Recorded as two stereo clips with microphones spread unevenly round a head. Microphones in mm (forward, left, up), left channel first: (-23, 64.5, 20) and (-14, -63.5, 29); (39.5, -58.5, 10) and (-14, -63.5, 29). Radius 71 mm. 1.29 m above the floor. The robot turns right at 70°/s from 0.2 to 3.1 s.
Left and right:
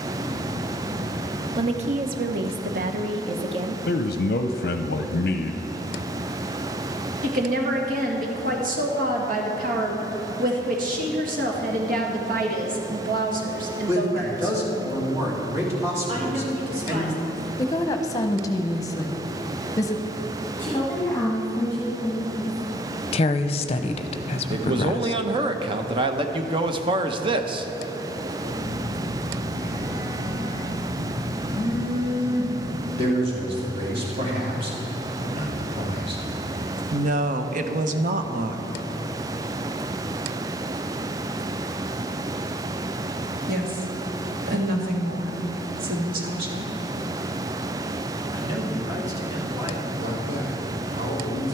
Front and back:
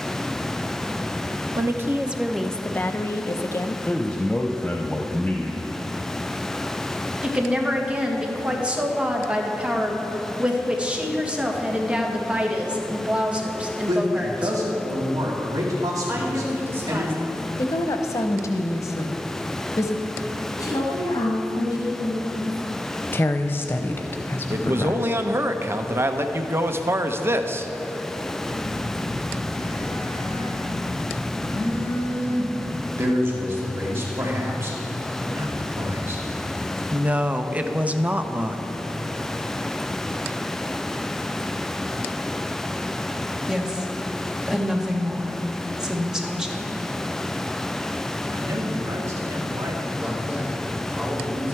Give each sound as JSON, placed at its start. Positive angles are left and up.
{"t": 1.6, "sound": "a woman speaking", "azimuth_deg": -140, "distance_m": 0.9}
{"t": 3.9, "sound": "a man speaking", "azimuth_deg": 85, "distance_m": 0.5}
{"t": 7.2, "sound": "a woman speaking", "azimuth_deg": -105, "distance_m": 1.8}
{"t": 13.9, "sound": "a man speaking", "azimuth_deg": -155, "distance_m": 2.0}
{"t": 16.1, "sound": "a woman speaking", "azimuth_deg": -125, "distance_m": 3.5}
{"t": 17.6, "sound": "a woman speaking", "azimuth_deg": 30, "distance_m": 1.0}
{"t": 20.6, "sound": "a woman speaking", "azimuth_deg": 15, "distance_m": 1.5}
{"t": 23.1, "sound": "a woman speaking", "azimuth_deg": 50, "distance_m": 0.7}
{"t": 24.5, "sound": "a man speaking", "azimuth_deg": -140, "distance_m": 0.8}
{"t": 28.4, "sound": "a phone buzzing", "azimuth_deg": -30, "distance_m": 4.0}
{"t": 33.0, "sound": "a man speaking", "azimuth_deg": -135, "distance_m": 2.5}
{"t": 36.9, "sound": "a woman speaking", "azimuth_deg": -115, "distance_m": 0.8}
{"t": 43.5, "sound": "a woman speaking", "azimuth_deg": -100, "distance_m": 2.0}
{"t": 48.3, "sound": "a man speaking", "azimuth_deg": -150, "distance_m": 2.0}
{"t": 49.9, "sound": "a man speaking", "azimuth_deg": -110, "distance_m": 3.5}